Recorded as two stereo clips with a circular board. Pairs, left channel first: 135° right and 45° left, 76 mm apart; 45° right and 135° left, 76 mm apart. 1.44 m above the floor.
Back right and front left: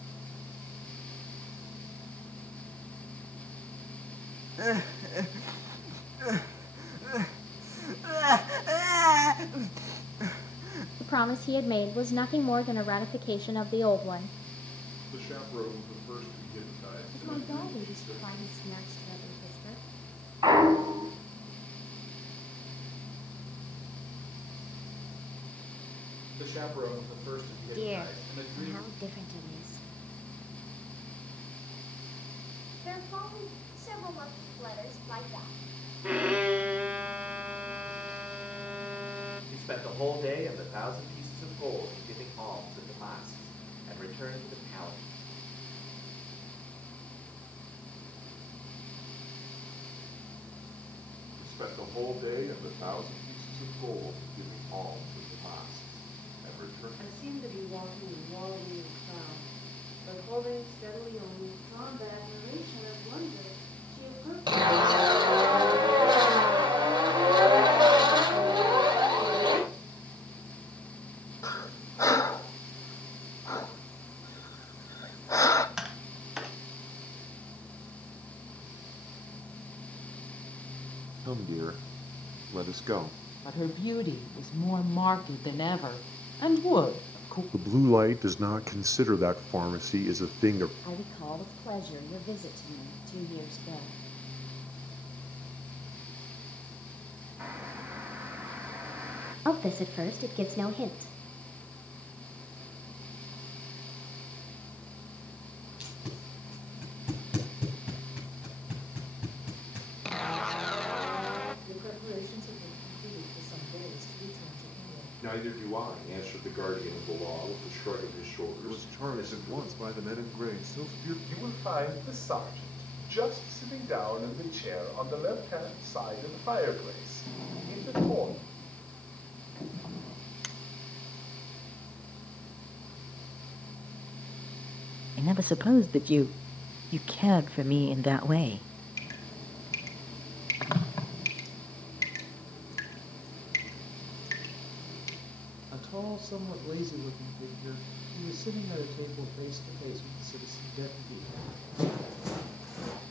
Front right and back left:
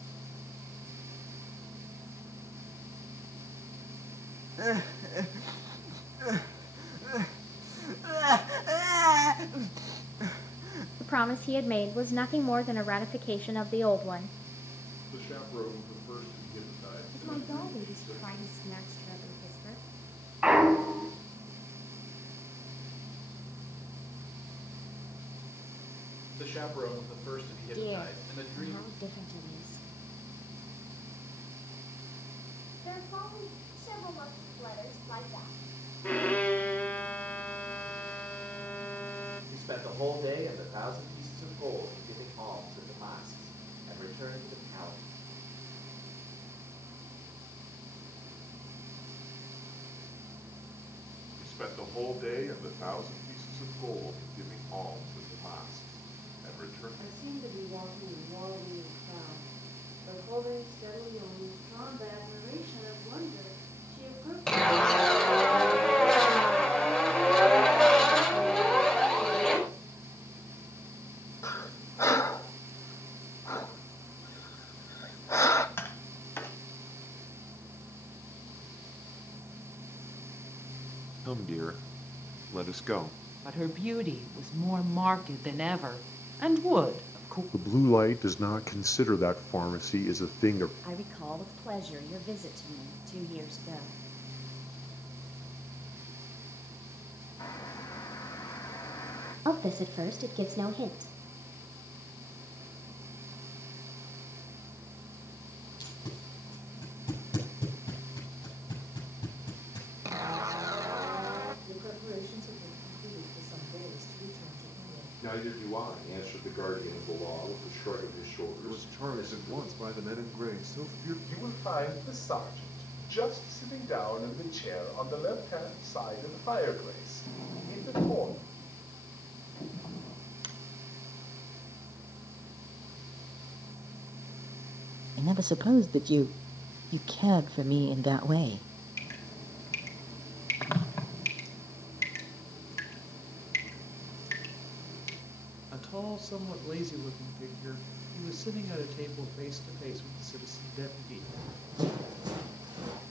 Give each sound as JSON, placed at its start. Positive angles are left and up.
{"t": 4.6, "sound": "crying", "azimuth_deg": 95, "distance_m": 0.8}
{"t": 11.0, "sound": "a woman speaking", "azimuth_deg": -115, "distance_m": 0.6}
{"t": 15.1, "sound": "a man speaking", "azimuth_deg": -55, "distance_m": 3.5}
{"t": 17.1, "sound": "a woman speaking", "azimuth_deg": -100, "distance_m": 2.0}
{"t": 20.4, "sound": "a clunk", "azimuth_deg": 60, "distance_m": 3.5}
{"t": 26.4, "sound": "a man speaking", "azimuth_deg": 20, "distance_m": 4.5}
{"t": 27.7, "sound": "a woman speaking", "azimuth_deg": -30, "distance_m": 1.0}
{"t": 32.8, "sound": "a woman speaking", "azimuth_deg": -45, "distance_m": 6.5}
{"t": 36.0, "sound": "a violin", "azimuth_deg": -5, "distance_m": 1.0}
{"t": 39.5, "sound": "a man speaking", "azimuth_deg": 120, "distance_m": 6.5}
{"t": 51.4, "sound": "a man speaking", "azimuth_deg": 40, "distance_m": 4.0}
{"t": 57.0, "sound": "a woman speaking", "azimuth_deg": 120, "distance_m": 8.0}
{"t": 61.6, "sound": "a woman speaking", "azimuth_deg": 90, "distance_m": 5.0}
{"t": 64.5, "sound": "a zipper", "azimuth_deg": 35, "distance_m": 5.5}
{"t": 71.4, "sound": "breathing", "azimuth_deg": -95, "distance_m": 1.0}
{"t": 75.8, "sound": "tapping", "azimuth_deg": -35, "distance_m": 1.5}
{"t": 81.2, "sound": "a man speaking", "azimuth_deg": 45, "distance_m": 0.8}
{"t": 83.5, "sound": "a woman speaking", "azimuth_deg": -150, "distance_m": 1.2}
{"t": 87.5, "sound": "a man speaking", "azimuth_deg": 0, "distance_m": 0.6}
{"t": 90.8, "sound": "a woman speaking", "azimuth_deg": -135, "distance_m": 1.2}
{"t": 97.4, "sound": "a bird", "azimuth_deg": -20, "distance_m": 2.0}
{"t": 99.5, "sound": "a woman speaking", "azimuth_deg": 110, "distance_m": 1.4}
{"t": 105.8, "sound": "tape being pulled", "azimuth_deg": -30, "distance_m": 9.0}
{"t": 110.0, "sound": "a zipper", "azimuth_deg": 145, "distance_m": 0.7}
{"t": 111.7, "sound": "a woman speaking", "azimuth_deg": 95, "distance_m": 7.5}
{"t": 115.2, "sound": "a man speaking", "azimuth_deg": -55, "distance_m": 5.0}
{"t": 118.6, "sound": "a man speaking", "azimuth_deg": 95, "distance_m": 1.8}
{"t": 121.2, "sound": "a man speaking", "azimuth_deg": -10, "distance_m": 5.0}
{"t": 127.3, "sound": "a sliding door", "azimuth_deg": -55, "distance_m": 2.5}
{"t": 130.4, "sound": "a finger snap", "azimuth_deg": 135, "distance_m": 1.1}
{"t": 135.2, "sound": "a man speaking", "azimuth_deg": 115, "distance_m": 0.5}
{"t": 139.0, "sound": "dripping", "azimuth_deg": -90, "distance_m": 2.0}
{"t": 145.7, "sound": "a woman speaking", "azimuth_deg": 50, "distance_m": 2.5}
{"t": 151.2, "sound": "running footsteps", "azimuth_deg": 110, "distance_m": 3.5}